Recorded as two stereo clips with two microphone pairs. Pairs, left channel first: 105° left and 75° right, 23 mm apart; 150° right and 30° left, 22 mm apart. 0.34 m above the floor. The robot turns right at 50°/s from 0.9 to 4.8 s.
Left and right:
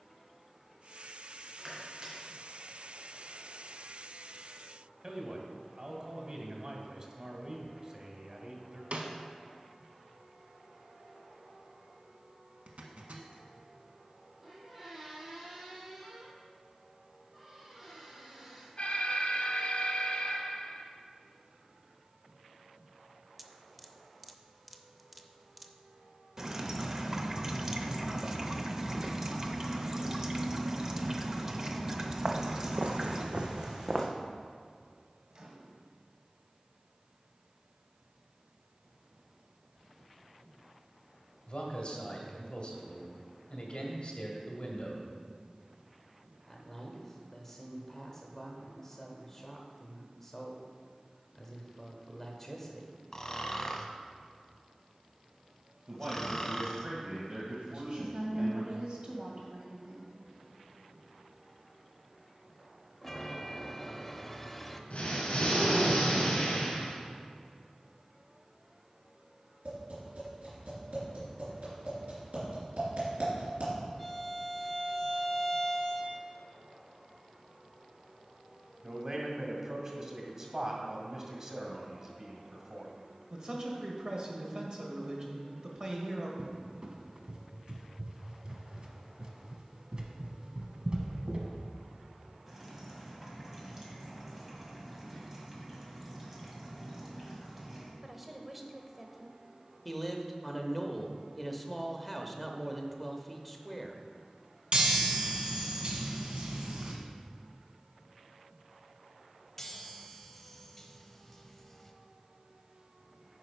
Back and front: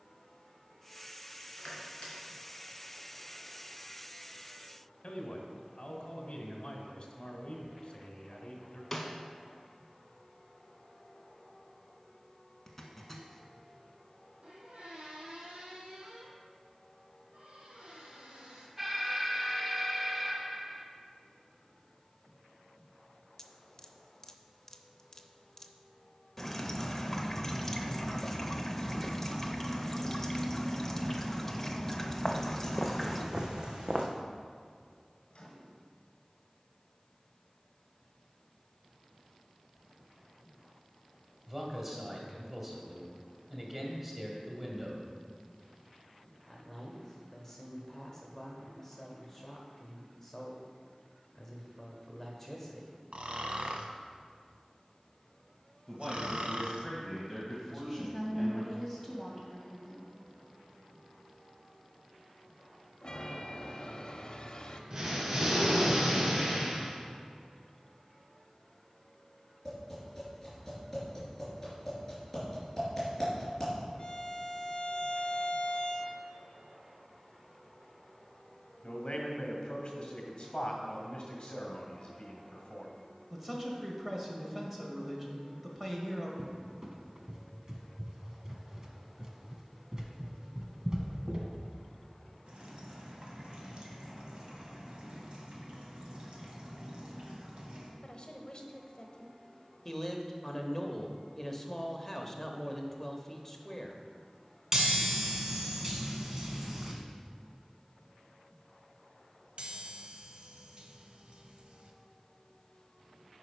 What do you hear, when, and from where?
1.4 s crushing: 155° right, 3.5 m; by 2.1 s 120° right, 3.5 m
5.0 s a man speaking: 120° right, 1.6 m
8.9 s a snare drum: 75° right, 0.9 m
12.7 s a zipper: 75° right, 1.1 m
14.4 s a squeak: straight ahead, 2 m
18.8 s an alarm: 90° left, 1.4 m
23.4 s dripping: 160° right, 0.6 m
26.4 s dripping: 100° right, 0.7 m
32.2 s footsteps: 85° right, 1.0 m; by 34.0 s 15° right, 1.3 m
35.3 s a microwave: 120° right, 2.0 m
41.5 s a man speaking: 95° left, 1.8 m
46.5 s a man speaking: 150° left, 1.4 m
53.1 s snoring: 40° left, 0.8 m
55.9 s a man speaking: 60° right, 1.5 m
57.7 s a woman speaking: 65° right, 2 m
63.0 s a chime: straight behind, 0.7 m
64.9 s an explosion: 75° left, 3 m
69.7 s tapping: 75° right, 3.5 m
74.0 s a violin: straight behind, 1.0 m
78.8 s a man speaking: 130° right, 1.8 m
83.3 s a man speaking: 45° right, 1.7 m
86.4 s a cupboard door: 35° right, 1.1 m
92.5 s dripping: straight ahead, 1.9 m
98.0 s a woman speaking: 160° right, 1.1 m
99.8 s a man speaking: 175° left, 0.8 m
104.7 s a chime: 40° right, 1.5 m
109.6 s a chime: 30° left, 0.9 m